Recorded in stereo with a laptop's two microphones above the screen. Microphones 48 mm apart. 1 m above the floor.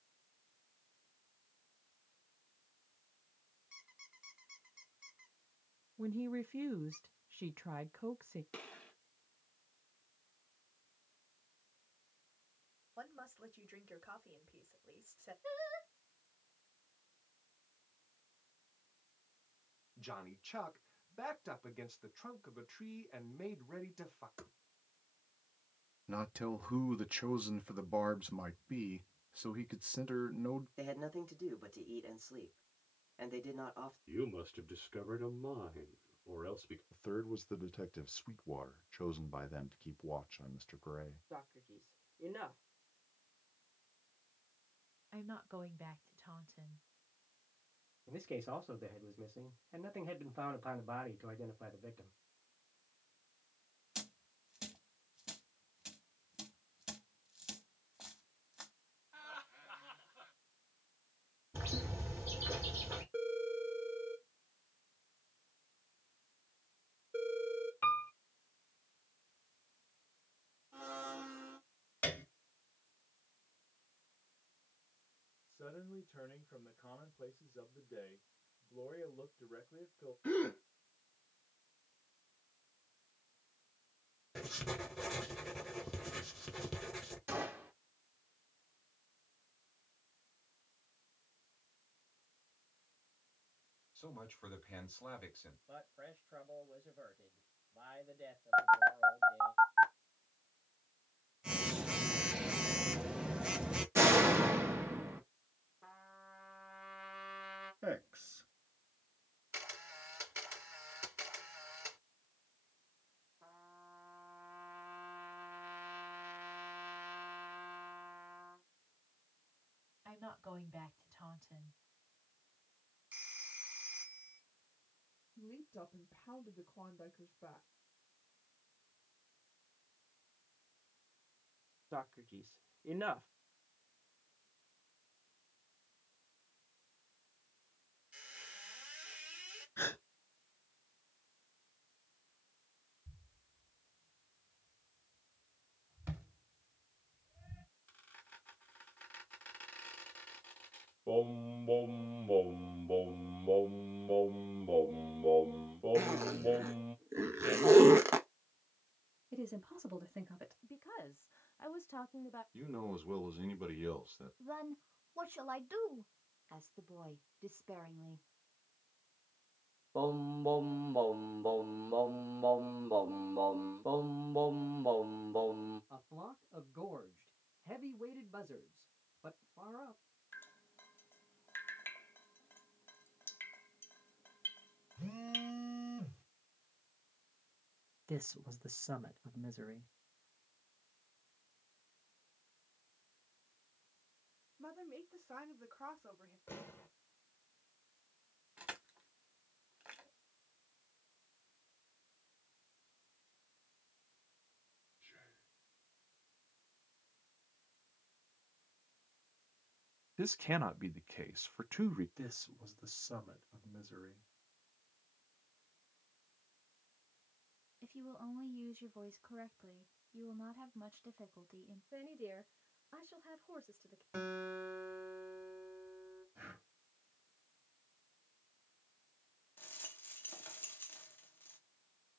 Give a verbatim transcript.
When he refused, she tried coaxing. One must let you drink your coffee in peace, at least, said Johnny Chuck backed up against the trunk of a tree and made ready to fuck. Not tell who the chosen for the barbs might be, so he could send her no... They had nothing to do but to eat and sleep, and they did not often... You must have discovered a mine, or else... Be the third was the detective Sweetwater, chosen by them to keep watch on Mister Gray. Socrates, enough. I'm not going back to Taunton. In this case also the head was missing, and nothing had been found upon the body to identify the victim. Suddenly turning from the commonplaces of the day, Gloria looked directly at Phil. So much for the Pan-Slavics in. But fresh trouble was averted by the death of the poor old dame. X. I'm not going back to Taunton. He leaped up and pounded the Klondiker's back. Socrates, enough. Boom, boom, boom, boom, boom, boom, boom, boom, boom, boom. It is impossible to think of it. Because I was talking about... You know as well as anybody else that... Then what shall I do? Asked the boy, despairingly. Boom, boom, boom, boom, boom, boom, boom, boom, boom, boom, boom, boom. A flock of gorged, heavy-weighted buzzards, but far up. This was the summit of misery. Mother, make the sign of the cross over him. This cannot be the case for two reasons. This was the summit of misery. If you will only use your voice correctly, you will not have much difficulty in... Fanny dear, I shall have horses to the...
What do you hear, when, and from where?
3.7 s a squeak: 25° right (ahead or behind), 0.8 m
6.0 s a woman speaking: 55° right (ahead or behind), 0.6 m
8.5 s a gunshot: 20° left (ahead or behind), 1.2 m
13.0 s a woman speaking: 55° right (ahead or behind), 2 m
15.4 s singing: 50° right (ahead or behind), 2 m
20.0 s a man speaking: 5° right (ahead or behind), 0.9 m
24.4 s typing on a keyboard: 55° right (ahead or behind), 2 m
26.1 s a man speaking: 30° right (ahead or behind), 0.6 m
30.8 s a man speaking: 65° right (ahead or behind), 1.9 m
34.1 s a man speaking: 45° right (ahead or behind), 2 m
36.9 s a man speaking: 25° left (ahead or behind), 0.7 m
41.3 s a man speaking: 65° right (ahead or behind), 2.0 m
45.1 s a woman speaking: 55° right (ahead or behind), 0.7 m
48.1 s a man speaking: 80° right, 1.3 m
54.0 s a dropped coin: 15° right (ahead or behind), 0.8 m
59.1 s laughter: 85° right, 1.7 m
61.5 s a bird: 70° right (ahead or behind), 2 m
63.1 s a phone ringing: 40° right (ahead or behind), 0.9 m
67.8 s a piano: 50° left (ahead or behind), 0.6 m
70.7 s a blender: 70° right (ahead or behind), 2 m
72.0 s a piano: 40° left (ahead or behind), 1.7 m
75.5 s a man speaking: 50° left (ahead or behind), 1.2 m
80.2 s a gasp: 30° left (ahead or behind), 1.3 m
84.3 s writing: centre (ahead or behind), 1.2 m
87.3 s a gunshot: 55° right (ahead or behind), 1.3 m
94.0 s a man speaking: 25° left (ahead or behind), 1.8 m
95.7 s a man speaking: 50° right (ahead or behind), 1.2 m
98.5 s a phone buzzing: 20° right (ahead or behind), 0.7 m
104.0 s a door slam: 70° right (ahead or behind), 1.1 m
105.8 s a trumpet: 5° right (ahead or behind), 0.8 m
107.8 s a man speaking: 70° right (ahead or behind), 1.2 m
109.5 s a camera shutter: 70° right (ahead or behind), 2 m
113.4 s a trumpet: 55° right (ahead or behind), 1.1 m
120.0 s a woman speaking: 75° right (ahead or behind), 2.5 m
123.1 s a phone ringing: 35° right (ahead or behind), 1.5 m
125.4 s a woman speaking: 75° left (ahead or behind), 1.0 m
131.9 s a man speaking: 50° right (ahead or behind), 0.9 m
138.1 s a squeak: 35° right (ahead or behind), 1.0 m
139.8 s a gasp: 65° left (ahead or behind), 1.9 m
143.1 s a thud: 70° right (ahead or behind), 2.5 m
147.9 s a squeak: 35° left (ahead or behind), 1.6 m
151.1 s singing: 50° right (ahead or behind), 1.0 m
155.9 s a zipper: 80° right, 0.7 m
159.3 s a woman speaking: 60° right (ahead or behind), 1.3 m
160.6 s a woman speaking: 65° left (ahead or behind), 0.5 m
162.5 s a man speaking: 40° right (ahead or behind), 1.2 m
164.4 s a woman speaking: 50° right (ahead or behind), 0.7 m
169.9 s singing: 70° right (ahead or behind), 0.6 m
175.9 s a man speaking: 65° right (ahead or behind), 0.8 m
180.3 s dripping: 55° left (ahead or behind), 0.7 m
185.0 s a phone buzzing: 55° right (ahead or behind), 1.5 m
188.1 s a man speaking: 65° right (ahead or behind), 0.6 m
194.6 s a woman speaking: 75° right (ahead or behind), 1.8 m
196.5 s an explosion: 60° left (ahead or behind), 1.1 m
198.6 s crushing: 35° right (ahead or behind), 1.4 m
205.0 s whispering: 40° right (ahead or behind), 2 m
210.2 s a man speaking: 65° right (ahead or behind), 0.5 m
212.2 s a man speaking: 80° right, 1.6 m
217.8 s a woman speaking: 50° right (ahead or behind), 0.9 m
221.9 s a woman speaking: 60° right (ahead or behind), 0.7 m
224.1 s a guitar: 85° right, 2.5 m
226.3 s breathing: 60° right (ahead or behind), 1.3 m
229.6 s a rattle: 50° left (ahead or behind), 0.8 m